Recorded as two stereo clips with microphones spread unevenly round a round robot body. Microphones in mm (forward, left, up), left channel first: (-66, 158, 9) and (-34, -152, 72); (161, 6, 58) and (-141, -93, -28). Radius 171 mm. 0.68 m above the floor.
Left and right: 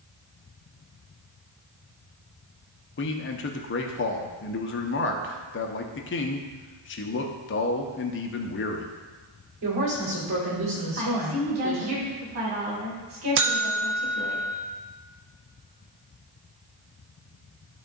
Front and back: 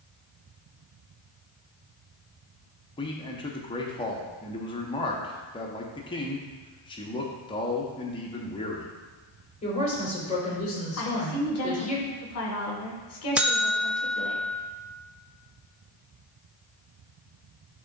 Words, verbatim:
Queen entered the great hall, and it was remarked that, like the king, she looked dull and even weary. I've seen the gentle streak applied all over, scarcely able to articulate.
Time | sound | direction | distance
3.0 | a man speaking | 105° left | 0.8 m
9.6 | a woman speaking | 55° right | 3 m
11.0 | a woman speaking | 30° right | 1.8 m
13.4 | a buzzer | 90° right | 0.6 m